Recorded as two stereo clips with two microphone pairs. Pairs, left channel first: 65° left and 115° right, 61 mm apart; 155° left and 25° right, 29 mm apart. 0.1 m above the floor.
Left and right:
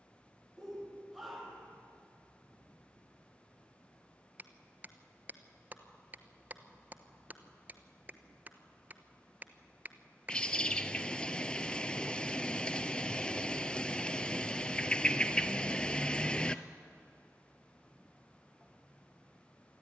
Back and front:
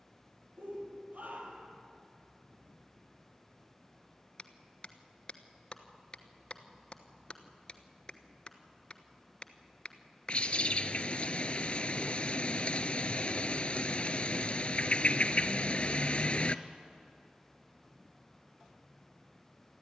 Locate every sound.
0.6 s a shout: 30° right, 4.5 m; by 1.8 s 20° right, 4 m
4.4 s a clap: 160° right, 1.1 m
10.3 s a bird: 130° left, 0.7 m